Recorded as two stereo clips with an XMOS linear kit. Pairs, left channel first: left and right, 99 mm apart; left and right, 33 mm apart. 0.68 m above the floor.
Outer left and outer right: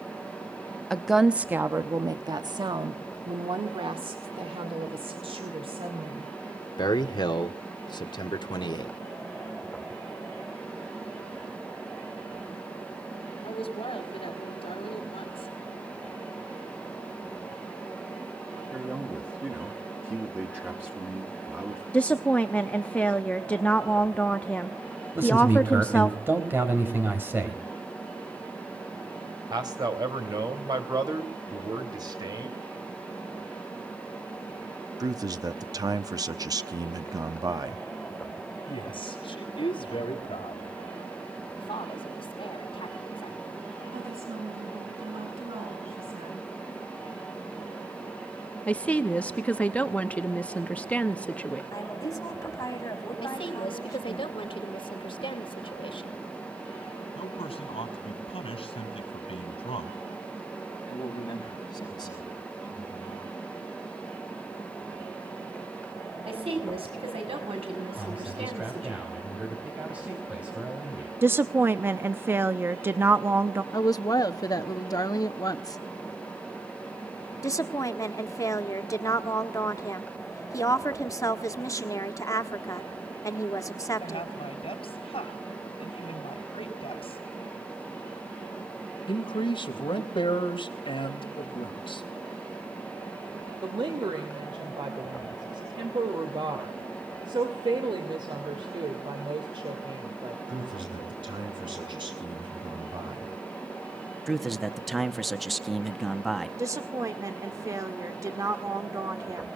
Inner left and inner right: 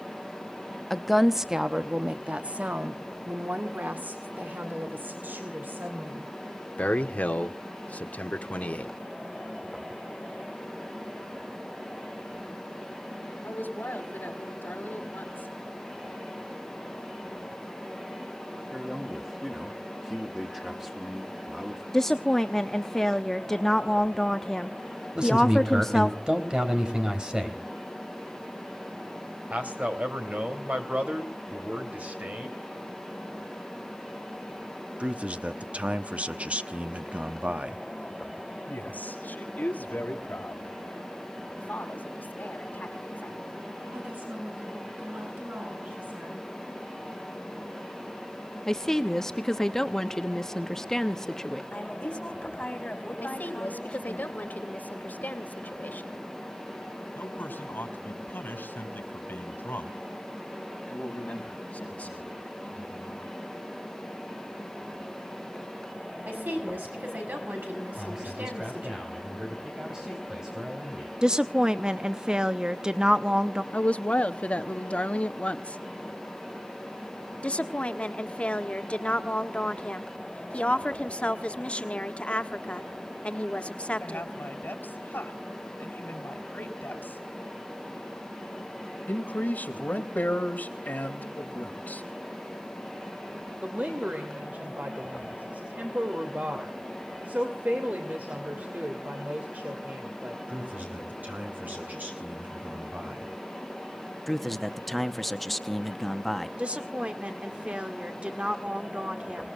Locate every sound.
0.9 s a woman speaking: 5° left (ahead or behind), 0.8 m; by 6.3 s 75° right (ahead or behind), 3.5 m
6.8 s a man speaking: 50° left (ahead or behind), 1.6 m
13.4 s a woman speaking: 70° left (ahead or behind), 4 m
18.7 s a man speaking: 20° right (ahead or behind), 1.2 m
21.9 s a woman speaking: 15° left (ahead or behind), 0.7 m
25.1 s a man speaking: 20° right (ahead or behind), 3.5 m
29.5 s a man speaking: 45° right (ahead or behind), 3 m
35.0 s a man speaking: 40° right (ahead or behind), 0.9 m
38.7 s a man speaking: 60° left (ahead or behind), 5 m
41.5 s a woman speaking: 60° left (ahead or behind), 5 m
43.9 s a woman speaking: 80° right, 8.5 m
48.7 s a woman speaking: 15° left (ahead or behind), 1.0 m
51.7 s a woman speaking: 35° left (ahead or behind), 4.5 m
53.2 s a woman speaking: 65° left (ahead or behind), 2.5 m
57.1 s a man speaking: 80° left, 3.5 m
60.9 s a man speaking: 45° left (ahead or behind), 6 m
66.2 s a woman speaking: 80° right, 6 m
67.9 s a man speaking: 15° right (ahead or behind), 3.5 m
71.2 s a woman speaking: 25° right (ahead or behind), 0.7 m
73.7 s a woman speaking: 40° left (ahead or behind), 0.8 m
77.4 s a woman speaking: 35° left (ahead or behind), 1.3 m
84.0 s a woman speaking: 75° left (ahead or behind), 4 m
89.1 s a man speaking: 60° left (ahead or behind), 3 m
93.6 s a woman speaking: 55° right (ahead or behind), 2.5 m
100.5 s a man speaking: 55° right (ahead or behind), 7.5 m
104.3 s a man speaking: centre (ahead or behind), 0.8 m
106.6 s a woman speaking: 35° right (ahead or behind), 1.8 m